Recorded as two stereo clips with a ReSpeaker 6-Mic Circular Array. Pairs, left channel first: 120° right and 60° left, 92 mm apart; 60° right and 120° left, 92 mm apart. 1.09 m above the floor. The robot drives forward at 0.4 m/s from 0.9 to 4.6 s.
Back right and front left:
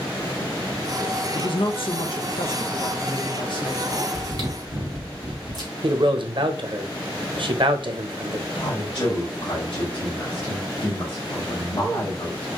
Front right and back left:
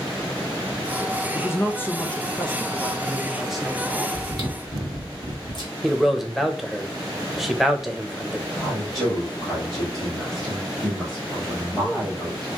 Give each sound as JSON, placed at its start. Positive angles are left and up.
{"t": 1.3, "sound": "a woman speaking", "azimuth_deg": -115, "distance_m": 0.8}
{"t": 4.1, "sound": "chewing", "azimuth_deg": 80, "distance_m": 1.5}
{"t": 5.8, "sound": "a man speaking", "azimuth_deg": 30, "distance_m": 0.7}
{"t": 8.6, "sound": "a man speaking", "azimuth_deg": -150, "distance_m": 2.5}